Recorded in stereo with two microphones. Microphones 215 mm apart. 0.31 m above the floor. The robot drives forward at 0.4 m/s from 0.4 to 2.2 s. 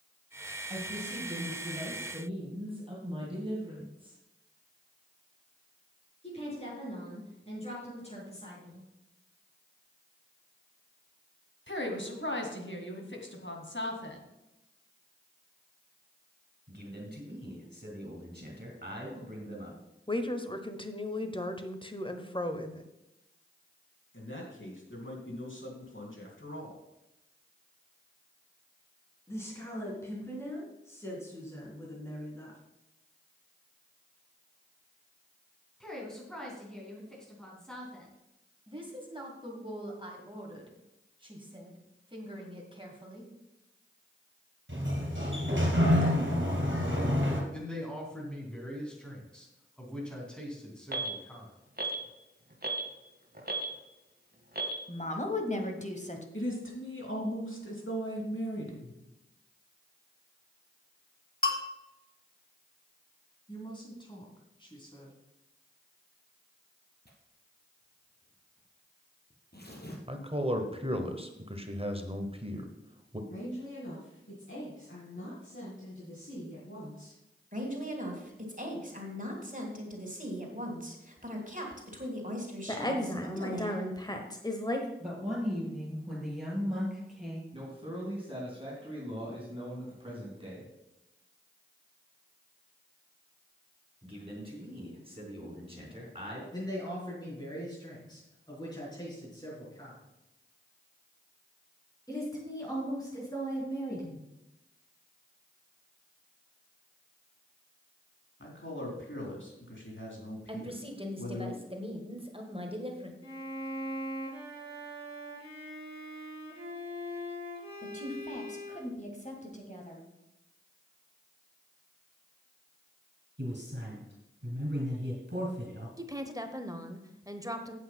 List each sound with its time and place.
0.7 s a woman speaking: 30° right (ahead or behind), 2.5 m; by 4.2 s 25° right (ahead or behind), 3 m
6.2 s a woman speaking: 30° left (ahead or behind), 5.5 m
11.7 s a woman speaking: 60° left (ahead or behind), 1.9 m
16.7 s a man speaking: 45° right (ahead or behind), 3 m
20.1 s a woman speaking: 25° left (ahead or behind), 0.9 m
24.1 s a man speaking: 65° left (ahead or behind), 3.5 m
29.3 s a woman speaking: 10° left (ahead or behind), 4 m
35.8 s a woman speaking: centre (ahead or behind), 3.5 m
38.7 s a woman speaking: 25° right (ahead or behind), 2 m
44.7 s a sliding door: 60° right (ahead or behind), 2.5 m
47.5 s a man speaking: 5° left (ahead or behind), 3 m
50.9 s an alarm: 45° right (ahead or behind), 1.2 m
54.9 s a woman speaking: 35° left (ahead or behind), 1.5 m
56.3 s a woman speaking: 70° left (ahead or behind), 3 m
61.4 s a bell: 45° left (ahead or behind), 1.7 m
63.5 s a woman speaking: 20° left (ahead or behind), 3 m
67.0 s tearing paper: 50° left (ahead or behind), 1.9 m
70.1 s a man speaking: 25° right (ahead or behind), 1.2 m
73.3 s a woman speaking: 65° left (ahead or behind), 3 m
77.5 s a woman speaking: 40° right (ahead or behind), 2.5 m
82.7 s a woman speaking: 20° left (ahead or behind), 1.0 m
85.0 s a woman speaking: centre (ahead or behind), 5.5 m
87.5 s a man speaking: 25° right (ahead or behind), 3.5 m
94.0 s a man speaking: 25° right (ahead or behind), 4 m
96.5 s a man speaking: 20° left (ahead or behind), 5.5 m
102.1 s a woman speaking: 15° left (ahead or behind), 5 m
108.4 s a man speaking: 65° left (ahead or behind), 3.5 m
110.5 s a woman speaking: 25° right (ahead or behind), 1.6 m
113.2 s a violin: 25° right (ahead or behind), 3.5 m
117.8 s a woman speaking: 35° left (ahead or behind), 2.5 m
123.4 s a man speaking: 55° right (ahead or behind), 2.5 m
126.0 s a woman speaking: 15° right (ahead or behind), 0.9 m